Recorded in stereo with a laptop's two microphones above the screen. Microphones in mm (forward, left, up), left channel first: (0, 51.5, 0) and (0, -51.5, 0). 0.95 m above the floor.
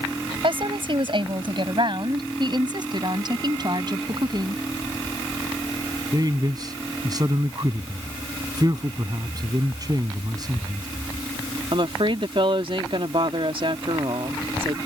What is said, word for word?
As soon as he was able to get around, he insisted on taking charge of the cooking. Saying this, he suddenly quitted me, fearful perhaps of any change in my sentiments. I'm afraid the fellows ain't gonna bother us after all, said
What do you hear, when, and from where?
0.4 s a woman speaking: 55° right (ahead or behind); by 4.6 s 40° right (ahead or behind)
6.1 s a man speaking: 40° right (ahead or behind)
11.7 s a woman speaking: 55° right (ahead or behind)